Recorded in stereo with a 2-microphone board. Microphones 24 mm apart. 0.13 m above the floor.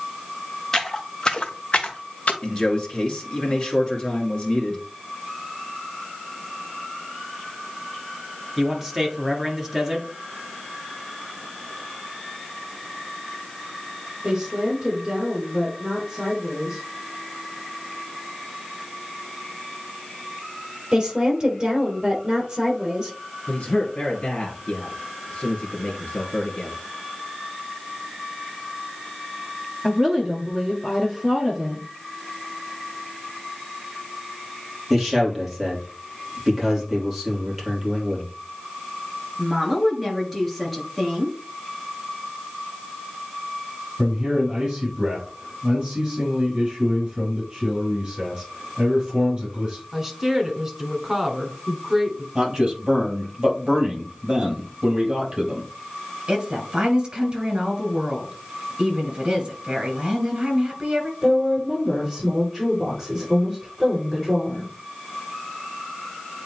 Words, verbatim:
In Joe's case, even a shorter time was needed. Do you want to stay forever in this desert? They slanted down, but not sideways. They slanted down, but not sideways. But he's hurt very bad. Yeah, as soon as he could make himself hurt again. I really don't believe I'd have thought of it. They shout, I said, because they will soon return to England. Mama would never do such a thing. From here an icy breath, unceasingly issuing from the chill recess, ever forms a glisten. I stared at Mister Micawber, who greatly... Not just burned, but burning, then, when we got to them. It's the finest country in all the world. Even if it is a fairyland, and I'm happy every... There were a number of small jewel boxes almost filling the drawer.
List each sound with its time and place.
0.7 s footsteps: 20° left (ahead or behind), 1.3 m; by 2.3 s 65° left (ahead or behind), 1.4 m
2.4 s a man speaking: 45° left (ahead or behind), 2 m
8.6 s a man speaking: 5° right (ahead or behind), 2 m
14.2 s a woman speaking: 25° right (ahead or behind), 3.5 m
20.9 s a woman speaking: 30° right (ahead or behind), 3 m
23.5 s a man speaking: 60° left (ahead or behind), 2.5 m
29.8 s a woman speaking: 5° right (ahead or behind), 2.5 m
34.9 s a man speaking: centre (ahead or behind), 3.5 m
39.4 s a woman speaking: 10° left (ahead or behind), 2.5 m
44.0 s a man speaking: 35° right (ahead or behind), 4.5 m
49.9 s a woman speaking: 10° right (ahead or behind), 1.4 m
52.4 s a man speaking: 35° right (ahead or behind), 4 m
56.3 s a woman speaking: 35° right (ahead or behind), 2.5 m
61.2 s a woman speaking: 15° right (ahead or behind), 5 m